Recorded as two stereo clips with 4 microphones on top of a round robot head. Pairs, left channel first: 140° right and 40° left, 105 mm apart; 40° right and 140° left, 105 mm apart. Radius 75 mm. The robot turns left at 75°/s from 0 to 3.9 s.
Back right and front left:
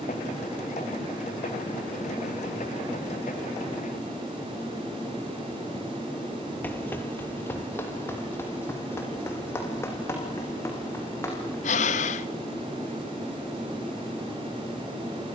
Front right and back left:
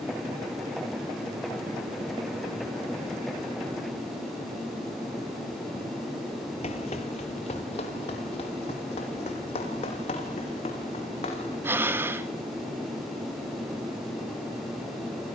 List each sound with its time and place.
6.6 s running footsteps: 70° right, 1.9 m; by 11.5 s 75° right, 6.5 m
11.6 s breathing: 145° right, 1.6 m